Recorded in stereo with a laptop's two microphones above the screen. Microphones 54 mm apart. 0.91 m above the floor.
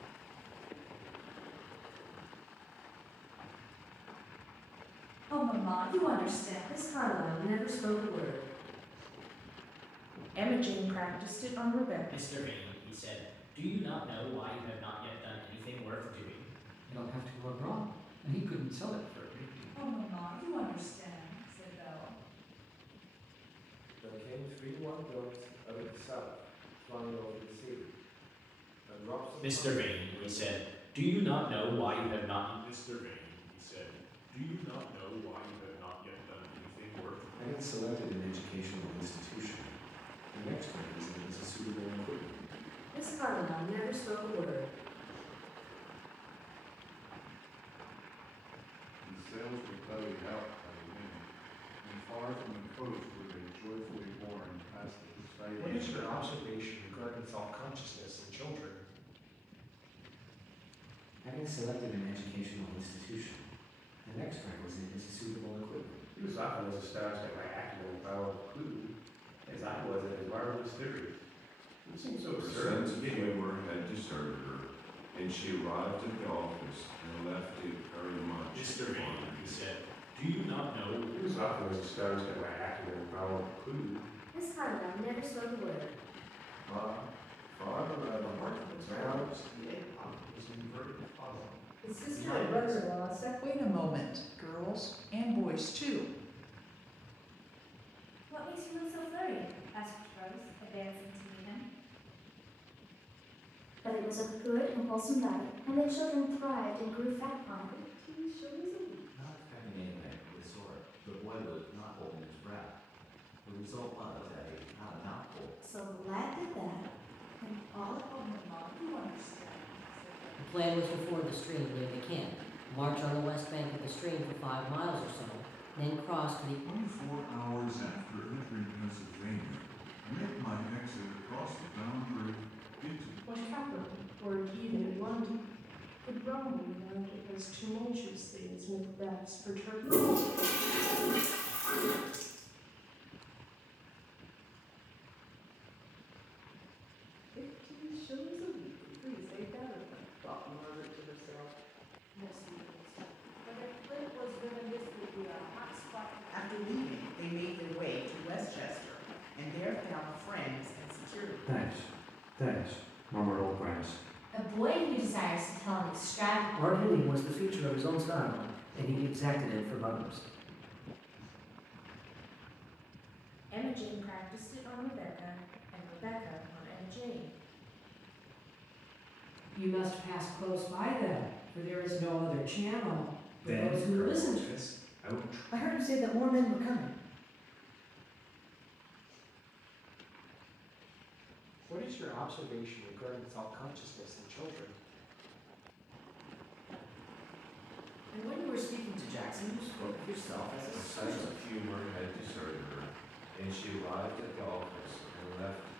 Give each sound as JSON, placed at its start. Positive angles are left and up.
{"t": 5.3, "sound": "a woman speaking", "side_deg": 55, "distance_m": 1.5}
{"t": 6.7, "sound": "a woman speaking", "side_deg": 60, "distance_m": 1.5}
{"t": 10.3, "sound": "a woman speaking", "side_deg": -30, "distance_m": 0.7}
{"t": 12.1, "sound": "a man speaking", "side_deg": 45, "distance_m": 1.3}
{"t": 16.9, "sound": "a man speaking", "side_deg": -20, "distance_m": 0.6}
{"t": 19.8, "sound": "a woman speaking", "side_deg": 30, "distance_m": 1.5}
{"t": 24.0, "sound": "a man speaking", "side_deg": 30, "distance_m": 0.8}
{"t": 29.4, "sound": "a man speaking", "side_deg": -10, "distance_m": 0.9}
{"t": 32.6, "sound": "a man speaking", "side_deg": 40, "distance_m": 0.9}
{"t": 37.4, "sound": "a man speaking", "side_deg": -65, "distance_m": 0.8}
{"t": 42.9, "sound": "a woman speaking", "side_deg": -25, "distance_m": 0.9}
{"t": 49.0, "sound": "a man speaking", "side_deg": -45, "distance_m": 1.0}
{"t": 55.6, "sound": "a man speaking", "side_deg": 5, "distance_m": 1.1}
{"t": 61.2, "sound": "a man speaking", "side_deg": 25, "distance_m": 1.5}
{"t": 66.2, "sound": "a man speaking", "side_deg": -55, "distance_m": 0.7}
{"t": 72.4, "sound": "a man speaking", "side_deg": 10, "distance_m": 0.9}
{"t": 78.5, "sound": "a man speaking", "side_deg": 25, "distance_m": 1.3}
{"t": 81.2, "sound": "a man speaking", "side_deg": 5, "distance_m": 0.9}
{"t": 84.3, "sound": "a woman speaking", "side_deg": 15, "distance_m": 0.8}
{"t": 86.7, "sound": "a man speaking", "side_deg": 55, "distance_m": 1.4}
{"t": 88.2, "sound": "a man speaking", "side_deg": 50, "distance_m": 1.1}
{"t": 91.8, "sound": "a woman speaking", "side_deg": 50, "distance_m": 1.2}
{"t": 93.4, "sound": "a woman speaking", "side_deg": 5, "distance_m": 0.6}
{"t": 98.3, "sound": "a woman speaking", "side_deg": 55, "distance_m": 1.5}
{"t": 103.8, "sound": "a woman speaking", "side_deg": 45, "distance_m": 1.3}
{"t": 107.7, "sound": "a woman speaking", "side_deg": 50, "distance_m": 1.3}
{"t": 109.1, "sound": "a man speaking", "side_deg": 65, "distance_m": 1.5}
{"t": 115.6, "sound": "a woman speaking", "side_deg": 15, "distance_m": 1.1}
{"t": 118.1, "sound": "a woman speaking", "side_deg": 40, "distance_m": 1.5}
{"t": 120.4, "sound": "a man speaking", "side_deg": 25, "distance_m": 0.5}
{"t": 126.6, "sound": "a man speaking", "side_deg": 75, "distance_m": 1.4}
{"t": 133.3, "sound": "a woman speaking", "side_deg": -25, "distance_m": 1.2}
{"t": 139.8, "sound": "a toilet flushing", "side_deg": 85, "distance_m": 0.8}
{"t": 142.1, "sound": "crumpling", "side_deg": 20, "distance_m": 0.7}
{"t": 147.3, "sound": "a woman speaking", "side_deg": -35, "distance_m": 0.7}
{"t": 152.2, "sound": "a woman speaking", "side_deg": -10, "distance_m": 0.6}
{"t": 156.3, "sound": "a woman speaking", "side_deg": 60, "distance_m": 0.6}
{"t": 161.5, "sound": "a man speaking", "side_deg": 20, "distance_m": 0.7}
{"t": 164.3, "sound": "a woman speaking", "side_deg": 15, "distance_m": 1.2}
{"t": 166.6, "sound": "a man speaking", "side_deg": 5, "distance_m": 0.6}
{"t": 173.5, "sound": "a woman speaking", "side_deg": 45, "distance_m": 0.7}
{"t": 179.6, "sound": "a woman speaking", "side_deg": 30, "distance_m": 1.6}
{"t": 183.4, "sound": "a man speaking", "side_deg": 10, "distance_m": 0.9}
{"t": 185.5, "sound": "a man speaking", "side_deg": 45, "distance_m": 0.8}
{"t": 191.7, "sound": "a man speaking", "side_deg": 20, "distance_m": 0.6}
{"t": 198.1, "sound": "a man speaking", "side_deg": -15, "distance_m": 1.5}
{"t": 200.7, "sound": "a man speaking", "side_deg": -30, "distance_m": 1.0}